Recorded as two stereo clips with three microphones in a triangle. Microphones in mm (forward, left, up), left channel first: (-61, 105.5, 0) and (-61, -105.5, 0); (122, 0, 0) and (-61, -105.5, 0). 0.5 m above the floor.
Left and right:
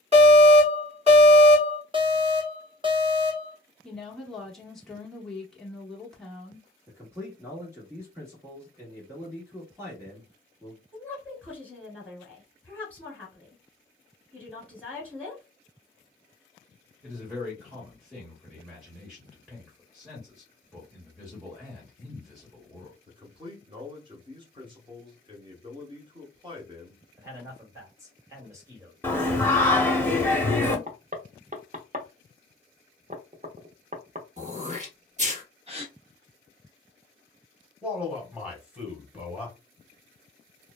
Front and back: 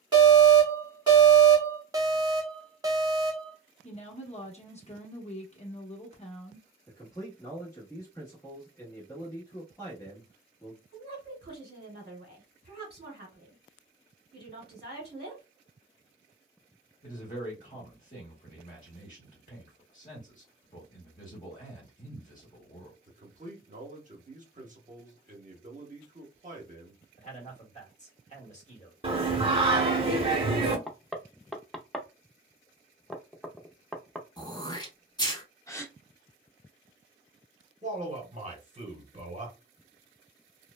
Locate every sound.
0.1 s an alarm: 105° right, 1.8 m
1.9 s an alarm: 105° right, 0.6 m
3.8 s a woman speaking: 5° left, 0.9 m
6.9 s a man speaking: 25° right, 0.9 m
10.9 s a woman speaking: 170° left, 1.2 m
17.0 s a man speaking: 5° right, 1.1 m
23.1 s a man speaking: 145° right, 0.9 m
27.2 s a man speaking: 20° right, 1.3 m
29.0 s singing: 165° left, 0.7 m
30.9 s knocking: 60° right, 0.5 m
34.4 s throat clearing: 40° right, 0.8 m
35.7 s a gasp: 45° right, 0.7 m
37.8 s a man speaking: 170° right, 1.1 m